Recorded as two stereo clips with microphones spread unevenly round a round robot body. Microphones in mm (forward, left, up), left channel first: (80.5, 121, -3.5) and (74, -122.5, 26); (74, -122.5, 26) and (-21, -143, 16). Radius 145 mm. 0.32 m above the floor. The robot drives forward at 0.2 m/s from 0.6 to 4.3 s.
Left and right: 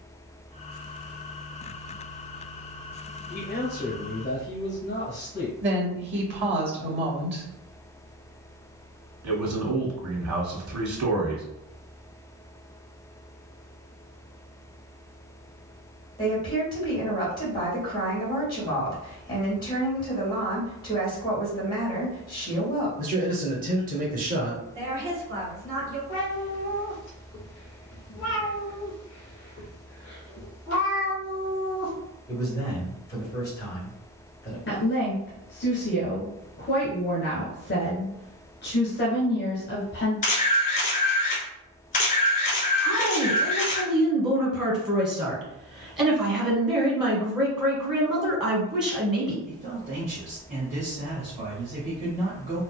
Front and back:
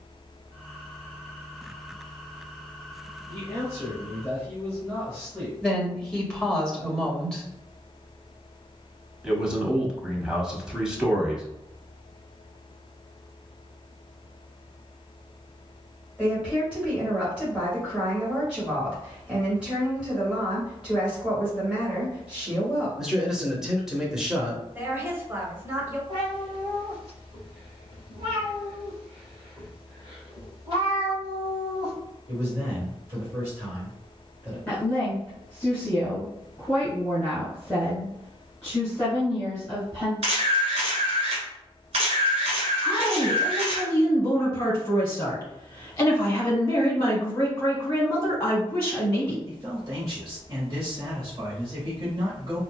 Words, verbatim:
He answered me that he was not asleep. Then he paused a moment. It was an old greenhouse of three stories. They appeared to be interrupted by the crying of Archibald, and in turning to the lawn to ask what was the matter, she awoke. Mister Edison attempted to make the shot. They are his flowers, not your. It was then, for the first time, that at length Soussio, quite worn out, said, "Choose seven years of pen." Hi, Napoleon Bonaparte Froissart. And if I haven't married my great-great-grandmother, I wish I maybe... He felt anxious and dissatisfied, as if he could not go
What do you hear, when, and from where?
3.3 s a man speaking: 90° left, 1.0 m; by 5.5 s 110° left, 1.0 m
5.6 s a woman speaking: 75° right, 1.7 m
9.2 s a man speaking: 90° right, 1.7 m
16.2 s a woman speaking: 135° left, 1.7 m
23.0 s a man speaking: 105° right, 0.9 m
24.8 s a woman speaking: 115° right, 1.7 m
26.1 s a cat meowing: 130° left, 1.8 m
32.3 s a man speaking: 145° left, 1.8 m
34.7 s a woman speaking: 95° left, 1.3 m
40.2 s a camera shutter: 155° left, 0.8 m
42.8 s a woman speaking: 30° right, 1.3 m
49.5 s a man speaking: 150° right, 1.1 m